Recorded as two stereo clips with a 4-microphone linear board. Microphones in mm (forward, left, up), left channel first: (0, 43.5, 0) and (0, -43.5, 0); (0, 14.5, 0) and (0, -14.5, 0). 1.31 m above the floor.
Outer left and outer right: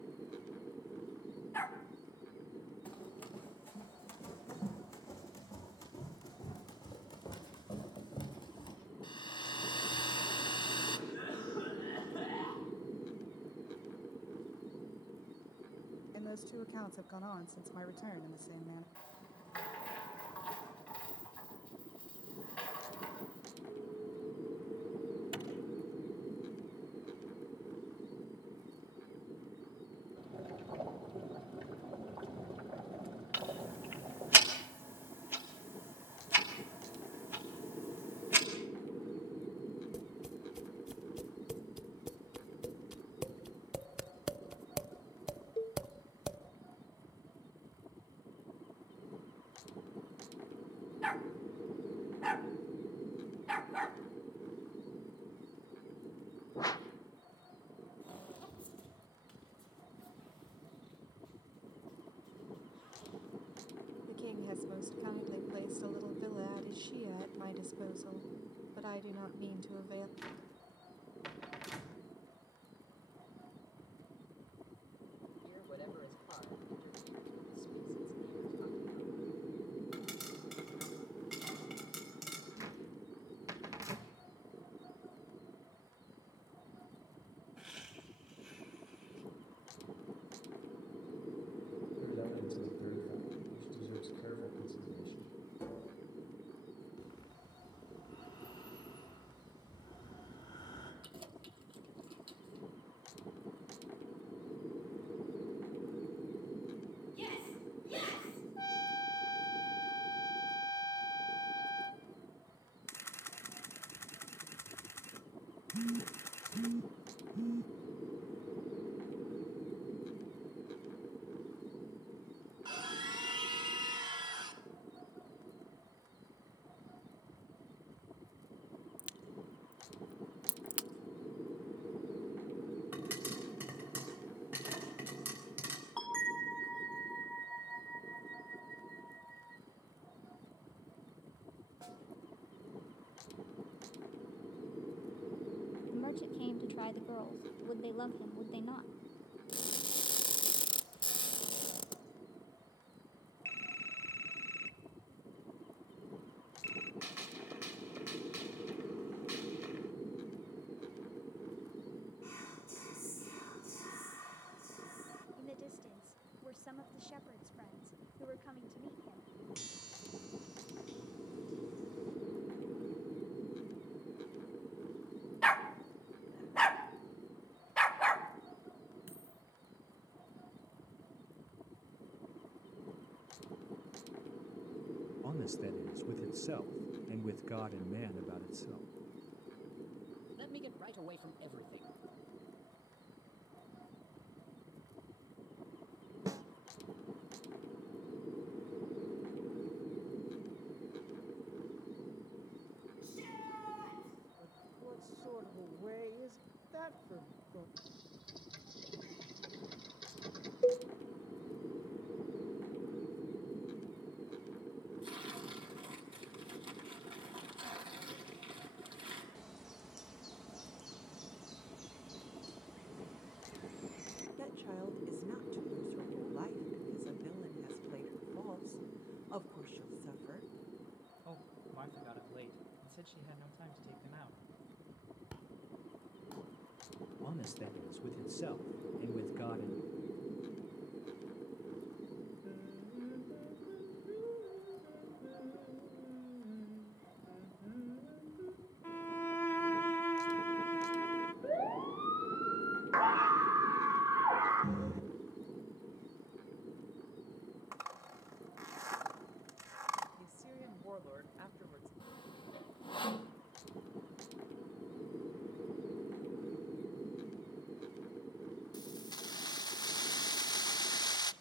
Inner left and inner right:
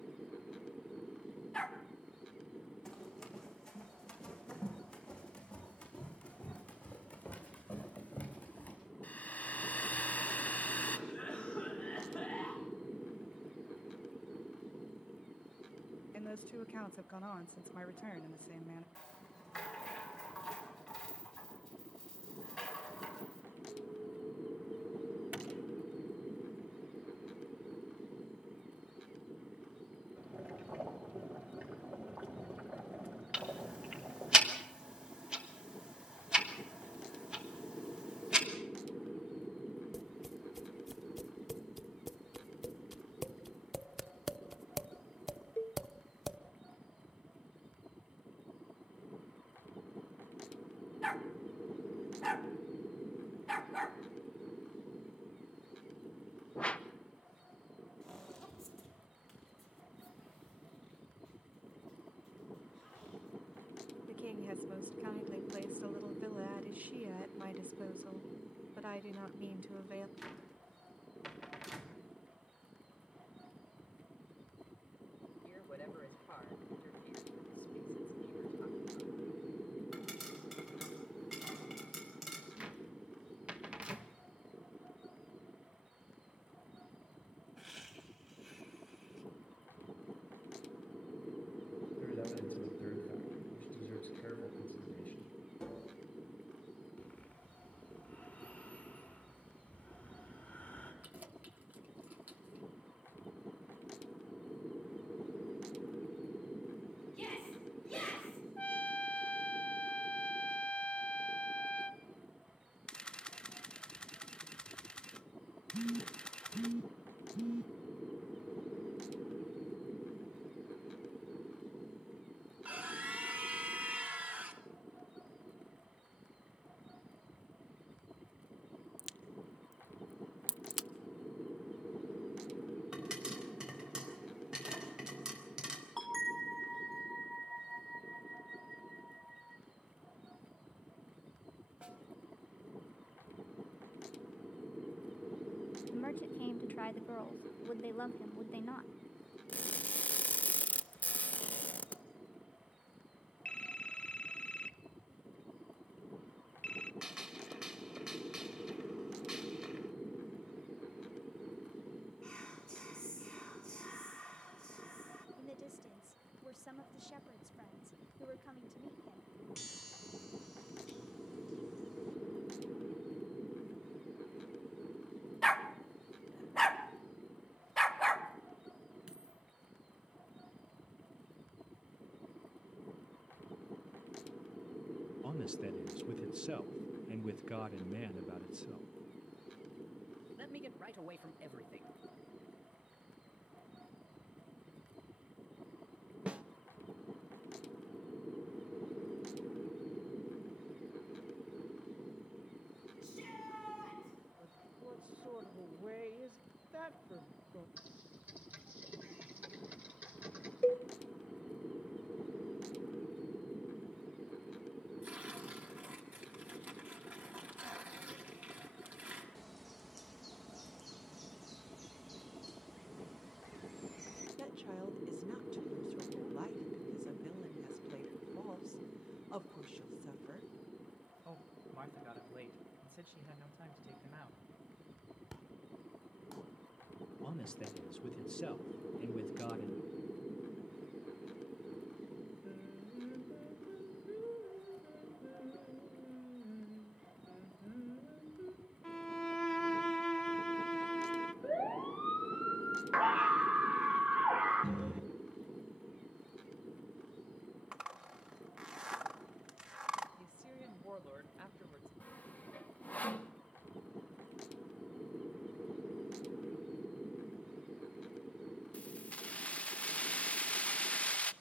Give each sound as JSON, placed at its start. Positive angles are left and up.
{"t": 1.5, "sound": "a dog barking", "side_deg": 25, "distance_m": 1.4}
{"t": 2.9, "sound": "running footsteps", "side_deg": 15, "distance_m": 5.0}
{"t": 9.0, "sound": "a hair dryer", "side_deg": 60, "distance_m": 2.5}
{"t": 11.1, "sound": "a cough", "side_deg": 30, "distance_m": 4.0}
{"t": 16.1, "sound": "a woman speaking", "side_deg": 50, "distance_m": 0.9}
{"t": 18.9, "sound": "a rattle", "side_deg": 15, "distance_m": 7.0}
{"t": 23.7, "sound": "an alarm", "side_deg": -60, "distance_m": 3.0}
{"t": 25.3, "sound": "a clap", "side_deg": -85, "distance_m": 6.5}
{"t": 30.2, "sound": "boiling", "side_deg": -85, "distance_m": 7.0}
{"t": 33.3, "sound": "ticking", "side_deg": -25, "distance_m": 3.0}
{"t": 39.9, "sound": "tapping", "side_deg": -5, "distance_m": 1.0}
{"t": 45.6, "sound": "a cowbell", "side_deg": 75, "distance_m": 0.5}
{"t": 51.0, "sound": "a dog barking", "side_deg": -10, "distance_m": 1.1}
{"t": 56.5, "sound": "a whoosh", "side_deg": 45, "distance_m": 1.2}
{"t": 58.0, "sound": "footsteps", "side_deg": 20, "distance_m": 3.5}
{"t": 64.1, "sound": "a woman speaking", "side_deg": -60, "distance_m": 0.7}
{"t": 70.2, "sound": "a cupboard door", "side_deg": 0, "distance_m": 2.0}
{"t": 75.4, "sound": "a man speaking", "side_deg": 60, "distance_m": 2.5}
{"t": 79.9, "sound": "a pop", "side_deg": -5, "distance_m": 6.5}
{"t": 82.6, "sound": "a cupboard door", "side_deg": -40, "distance_m": 2.0}
{"t": 87.6, "sound": "laughter", "side_deg": -20, "distance_m": 1.6}
{"t": 92.0, "sound": "a man speaking", "side_deg": 60, "distance_m": 7.5}
{"t": 95.6, "sound": "tapping", "side_deg": 25, "distance_m": 1.1}
{"t": 97.0, "sound": "breathing", "side_deg": 45, "distance_m": 7.5}
{"t": 101.0, "sound": "keys jangling", "side_deg": -75, "distance_m": 1.7}
{"t": 107.1, "sound": "a shout", "side_deg": 15, "distance_m": 9.0}
{"t": 108.6, "sound": "a trumpet", "side_deg": 45, "distance_m": 1.2}
{"t": 112.9, "sound": "a camera shutter", "side_deg": 30, "distance_m": 0.6}
{"t": 115.7, "sound": "a phone buzzing", "side_deg": -35, "distance_m": 0.6}
{"t": 122.7, "sound": "a scream", "side_deg": -60, "distance_m": 1.9}
{"t": 129.0, "sound": "a crack", "side_deg": -15, "distance_m": 0.6}
{"t": 132.9, "sound": "a pop", "side_deg": -25, "distance_m": 4.5}
{"t": 136.0, "sound": "a bell", "side_deg": 10, "distance_m": 1.0}
{"t": 141.8, "sound": "a snare drum", "side_deg": -50, "distance_m": 4.5}
{"t": 145.9, "sound": "a woman speaking", "side_deg": 80, "distance_m": 0.6}
{"t": 149.5, "sound": "crushing", "side_deg": 70, "distance_m": 0.9}
{"t": 153.4, "sound": "a phone ringing", "side_deg": 30, "distance_m": 0.5}
{"t": 157.0, "sound": "a gunshot", "side_deg": -30, "distance_m": 1.8}
{"t": 162.2, "sound": "whispering", "side_deg": 30, "distance_m": 3.0}
{"t": 165.4, "sound": "a woman speaking", "side_deg": -10, "distance_m": 0.9}
{"t": 169.6, "sound": "a chime", "side_deg": -5, "distance_m": 4.5}
{"t": 175.4, "sound": "a dog barking", "side_deg": 10, "distance_m": 1.1}
{"t": 179.1, "sound": "a dropped coin", "side_deg": -30, "distance_m": 1.3}
{"t": 185.2, "sound": "a man speaking", "side_deg": -35, "distance_m": 0.6}
{"t": 190.4, "sound": "a man speaking", "side_deg": -70, "distance_m": 0.6}
{"t": 196.3, "sound": "a snare drum", "side_deg": -40, "distance_m": 0.8}
{"t": 203.0, "sound": "a shout", "side_deg": -20, "distance_m": 7.5}
{"t": 204.4, "sound": "a woman speaking", "side_deg": -40, "distance_m": 0.7}
{"t": 207.8, "sound": "typing on a keyboard", "side_deg": -85, "distance_m": 3.5}
{"t": 210.6, "sound": "a cowbell", "side_deg": 50, "distance_m": 0.9}
{"t": 215.0, "sound": "tearing paper", "side_deg": -80, "distance_m": 5.5}
{"t": 219.3, "sound": "a bird", "side_deg": -5, "distance_m": 0.6}
{"t": 224.4, "sound": "a woman speaking", "side_deg": -25, "distance_m": 1.6}
{"t": 231.2, "sound": "a man speaking", "side_deg": -85, "distance_m": 1.4}
{"t": 235.3, "sound": "an explosion", "side_deg": -15, "distance_m": 1.6}
{"t": 237.2, "sound": "a man speaking", "side_deg": 30, "distance_m": 1.4}
{"t": 242.4, "sound": "singing", "side_deg": -40, "distance_m": 2.0}
{"t": 248.8, "sound": "a violin", "side_deg": 25, "distance_m": 0.6}
{"t": 251.4, "sound": "a siren", "side_deg": 25, "distance_m": 4.5}
{"t": 252.9, "sound": "a scream", "side_deg": -40, "distance_m": 1.2}
{"t": 257.7, "sound": "a zipper", "side_deg": -35, "distance_m": 1.1}
{"t": 260.2, "sound": "a woman speaking", "side_deg": -35, "distance_m": 1.5}
{"t": 262.0, "sound": "sawing", "side_deg": 70, "distance_m": 1.1}
{"t": 268.7, "sound": "keys jangling", "side_deg": 50, "distance_m": 0.7}